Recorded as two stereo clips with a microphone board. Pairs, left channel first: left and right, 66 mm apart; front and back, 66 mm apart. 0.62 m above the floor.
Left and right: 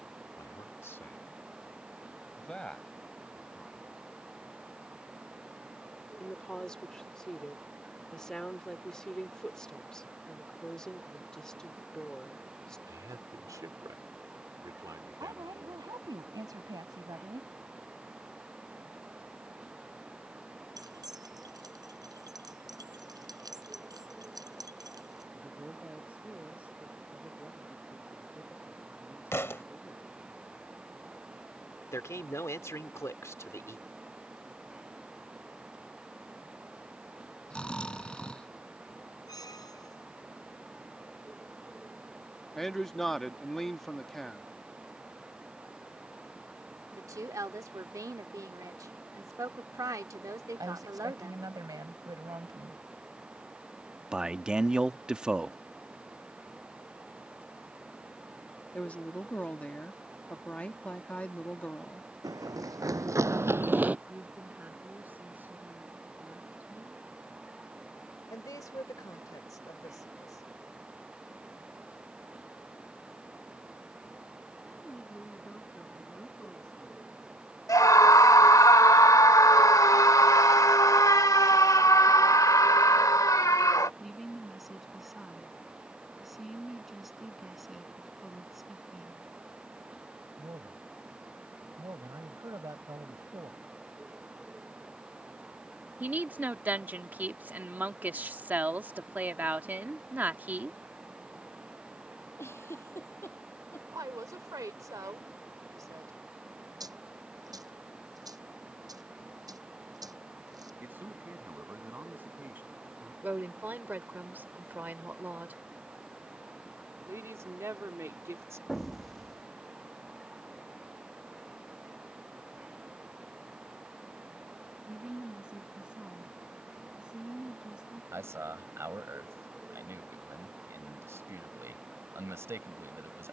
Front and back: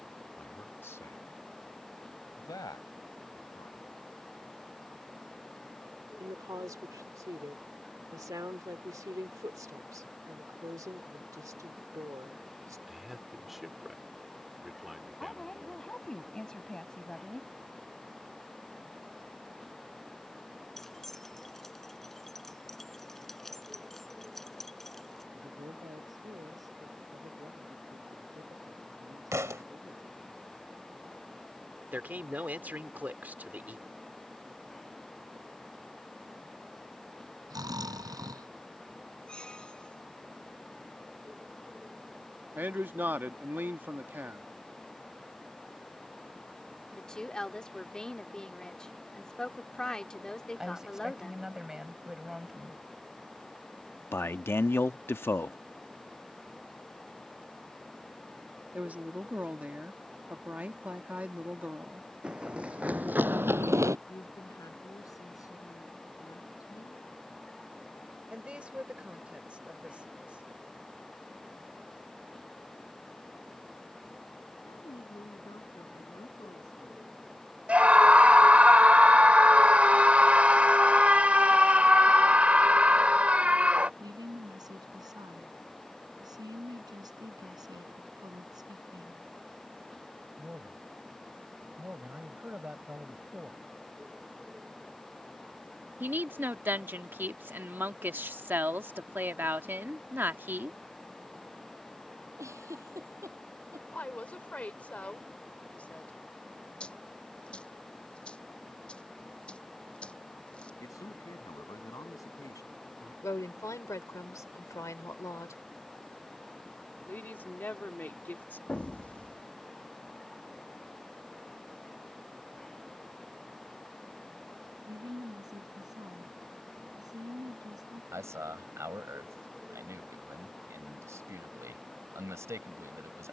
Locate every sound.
0.4 s a man speaking: 70° left; by 3.8 s 10° left
6.2 s a woman speaking: 170° left
12.9 s a man speaking: 95° right
15.2 s a woman speaking: 80° right
20.8 s keys jangling: 85° right
25.3 s a man speaking: 160° right
29.3 s a thud: 140° left
31.9 s a man speaking: 120° left
37.5 s snoring: 165° left
39.3 s a squeak: 75° left
42.5 s a man speaking: 170° left
47.0 s a woman speaking: 80° right
50.6 s a woman speaking: 100° right
54.1 s a man speaking: 20° right
58.7 s a woman speaking: 135° left
62.2 s running footsteps: 105° right; by 64.0 s 155° right
64.1 s a woman speaking: 30° right
68.3 s a woman speaking: 110° left
74.7 s a woman speaking: 10° left
77.7 s a scream: 110° left
84.0 s a woman speaking: straight behind
90.4 s a man speaking: 115° right
96.0 s a woman speaking: 140° right
102.4 s a giggle: 140° left
103.9 s a woman speaking: 65° right
106.8 s a dropped coin: 75° right
110.8 s a man speaking: 30° right
113.2 s a woman speaking: 30° right
117.1 s a woman speaking: 55° right
118.7 s an explosion: 5° left
124.9 s a woman speaking: 165° right
128.1 s a man speaking: 135° right